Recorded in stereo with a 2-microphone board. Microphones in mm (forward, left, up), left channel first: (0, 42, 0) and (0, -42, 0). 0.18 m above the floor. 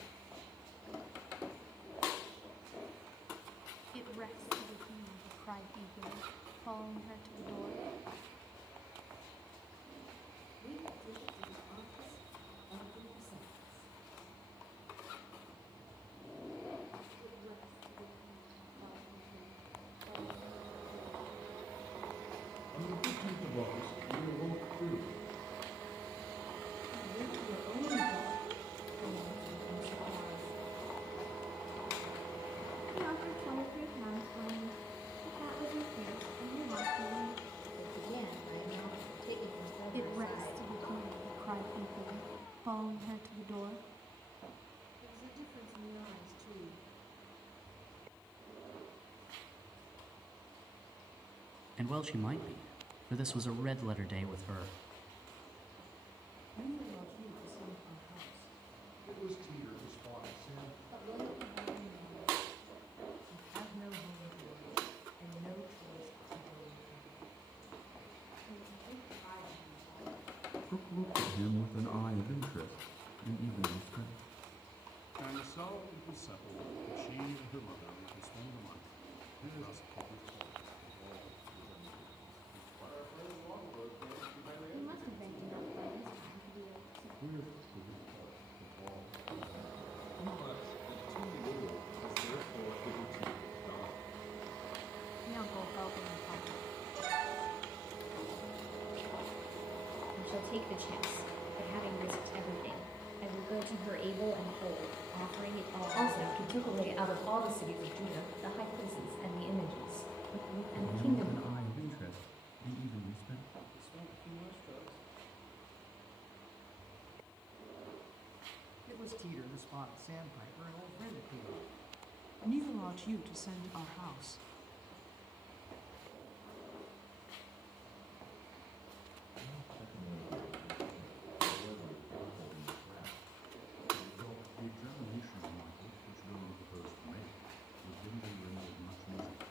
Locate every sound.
3.9 s a woman speaking: 5° left (ahead or behind), 1.1 m
10.6 s a woman speaking: 5° left (ahead or behind), 6 m
17.2 s a woman speaking: 55° right (ahead or behind), 8.5 m
22.7 s a man speaking: 25° left (ahead or behind), 5.5 m
26.9 s a woman speaking: 50° right (ahead or behind), 6 m
32.9 s a woman speaking: 15° right (ahead or behind), 2 m
37.8 s a woman speaking: 60° left (ahead or behind), 3.5 m
39.9 s a woman speaking: 30° right (ahead or behind), 1.2 m
45.0 s a woman speaking: 50° right (ahead or behind), 3.5 m
51.8 s a man speaking: 5° right (ahead or behind), 1.0 m
56.5 s a woman speaking: 25° right (ahead or behind), 6 m
59.0 s a man speaking: 15° right (ahead or behind), 9 m
60.9 s a woman speaking: 45° right (ahead or behind), 7.5 m
63.3 s a woman speaking: 10° right (ahead or behind), 1.7 m
68.5 s a woman speaking: 40° left (ahead or behind), 4 m
70.7 s a man speaking: 25° left (ahead or behind), 1.6 m
75.2 s a man speaking: 35° left (ahead or behind), 1.7 m
79.4 s a man speaking: 45° right (ahead or behind), 2.5 m
82.8 s a man speaking: centre (ahead or behind), 9.5 m
84.7 s a woman speaking: 35° right (ahead or behind), 1.6 m
87.2 s a man speaking: 45° right (ahead or behind), 3 m
90.2 s a man speaking: 50° left (ahead or behind), 4.5 m
95.3 s a woman speaking: 25° left (ahead or behind), 1.0 m
100.2 s a woman speaking: 20° right (ahead or behind), 3.5 m
106.0 s a woman speaking: 10° left (ahead or behind), 5 m
110.3 s a man speaking: 30° left (ahead or behind), 2.5 m
113.7 s a man speaking: 10° right (ahead or behind), 5.5 m
118.9 s a man speaking: 30° right (ahead or behind), 1.6 m
122.4 s a woman speaking: 5° left (ahead or behind), 1.4 m
129.4 s a man speaking: 25° right (ahead or behind), 8 m
134.6 s a man speaking: 45° left (ahead or behind), 2.5 m